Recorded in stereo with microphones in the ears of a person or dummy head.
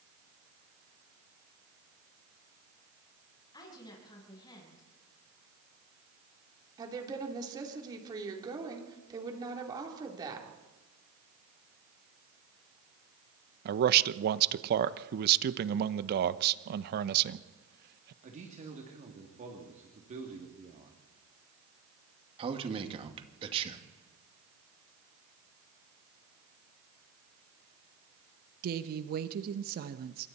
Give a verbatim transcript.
Had there been a necessity for your going, they would not have offered that. I rushed at once to Clark, who was stooping among the dogs, unharnessing. A detailed account then follows of the building of the ark. How to make out a ship. Davy waited in silence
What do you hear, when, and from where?
3.5 s a woman speaking: 25° left (ahead or behind), 9.5 m
6.8 s a woman speaking: 25° right (ahead or behind), 3.5 m
13.7 s a man speaking: 55° right (ahead or behind), 1.0 m
18.2 s a man speaking: 40° right (ahead or behind), 3 m
22.4 s a man speaking: 30° right (ahead or behind), 2.5 m
28.6 s a woman speaking: 55° right (ahead or behind), 1.1 m